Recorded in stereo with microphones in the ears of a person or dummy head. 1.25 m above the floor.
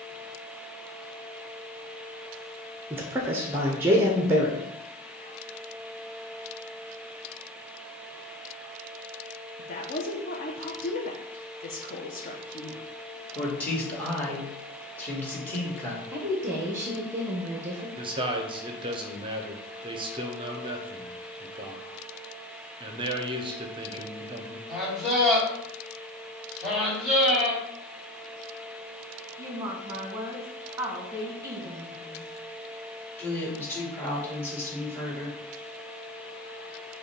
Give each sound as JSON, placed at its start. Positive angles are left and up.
{"t": 2.9, "sound": "a man speaking", "side_deg": -10, "distance_m": 0.5}
{"t": 9.6, "sound": "a woman speaking", "side_deg": 45, "distance_m": 0.6}
{"t": 13.3, "sound": "a man speaking", "side_deg": 5, "distance_m": 1.6}
{"t": 16.1, "sound": "a woman speaking", "side_deg": -5, "distance_m": 0.6}
{"t": 18.0, "sound": "a man speaking", "side_deg": -25, "distance_m": 0.6}
{"t": 24.7, "sound": "a man speaking", "side_deg": -5, "distance_m": 2.5}
{"t": 29.4, "sound": "a woman speaking", "side_deg": -10, "distance_m": 1.1}
{"t": 33.2, "sound": "a woman speaking", "side_deg": 10, "distance_m": 2.5}